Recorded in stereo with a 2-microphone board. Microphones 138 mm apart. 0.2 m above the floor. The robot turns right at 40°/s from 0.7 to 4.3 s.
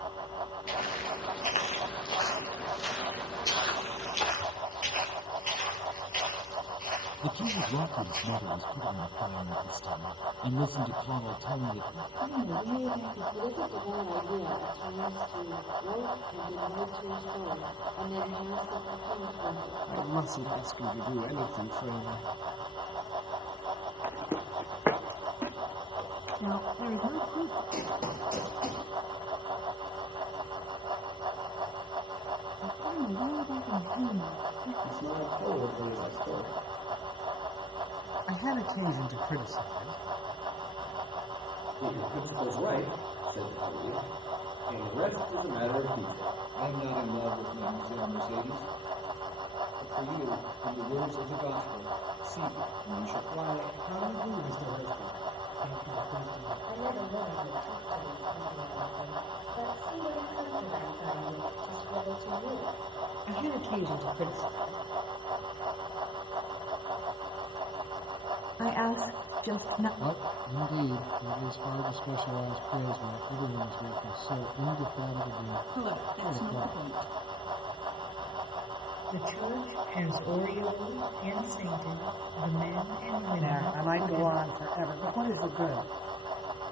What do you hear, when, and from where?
0.7 s footsteps: 85° left, 7 m; by 8.2 s 80° right, 11 m
7.2 s a man speaking: 40° left (ahead or behind), 1.6 m
11.9 s a woman speaking: 55° right (ahead or behind), 5 m
13.3 s a woman speaking: 35° right (ahead or behind), 5.5 m
19.9 s a man speaking: 25° left (ahead or behind), 1.5 m
24.0 s footsteps: 15° right (ahead or behind), 1.2 m
26.4 s a woman speaking: 15° left (ahead or behind), 2 m
27.7 s running footsteps: 75° right (ahead or behind), 9.5 m
32.6 s a woman speaking: 20° right (ahead or behind), 1.4 m
34.8 s a man speaking: 80° right, 6.5 m
38.3 s a man speaking: 25° left (ahead or behind), 1.2 m
41.8 s a man speaking: 45° right (ahead or behind), 9 m
46.6 s a man speaking: 50° right (ahead or behind), 6 m
53.3 s a man speaking: 60° right (ahead or behind), 7 m
56.7 s a woman speaking: 35° right (ahead or behind), 8.5 m
63.3 s a man speaking: 55° right (ahead or behind), 5.5 m
68.6 s a woman speaking: 15° left (ahead or behind), 1.4 m
70.0 s a man speaking: 35° left (ahead or behind), 1.4 m
75.8 s a woman speaking: 45° right (ahead or behind), 2.5 m
79.1 s a woman speaking: 65° left (ahead or behind), 3.5 m
83.4 s a man speaking: 20° right (ahead or behind), 1.4 m